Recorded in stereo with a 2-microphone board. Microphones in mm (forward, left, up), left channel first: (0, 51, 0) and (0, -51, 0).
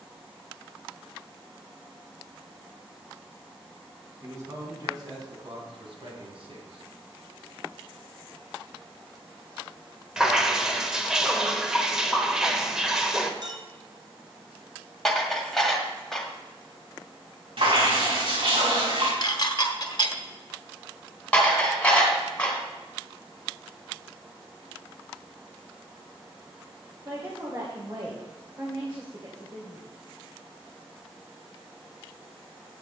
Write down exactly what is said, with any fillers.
He was home just as the clocks were striking six. But I guess all that can wait. I'm anxious to get to business.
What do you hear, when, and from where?
4.2 s a man speaking: 30° right (ahead or behind), 3.5 m; by 6.8 s 70° right (ahead or behind), 2.5 m
10.2 s dripping: 5° right (ahead or behind), 1.0 m
13.4 s a clink: 45° right (ahead or behind), 1.0 m
15.1 s dishes clattering: 5° left (ahead or behind), 1.7 m
17.6 s dripping: 60° right (ahead or behind), 3.5 m
19.2 s dishes clattering: 45° left (ahead or behind), 1.1 m
21.3 s dishes clattering: 15° left (ahead or behind), 2.5 m
27.1 s a woman speaking: 40° right (ahead or behind), 2.0 m